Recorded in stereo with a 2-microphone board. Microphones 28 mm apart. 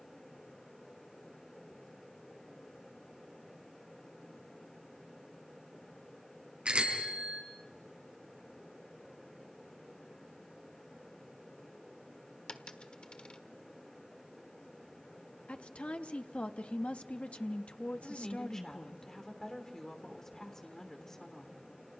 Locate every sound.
6.7 s a bicycle bell: 40° right (ahead or behind), 6 m
12.5 s a dropped coin: 40° left (ahead or behind), 1.2 m
15.5 s a woman speaking: 50° left (ahead or behind), 0.8 m
18.0 s a woman speaking: 20° left (ahead or behind), 3 m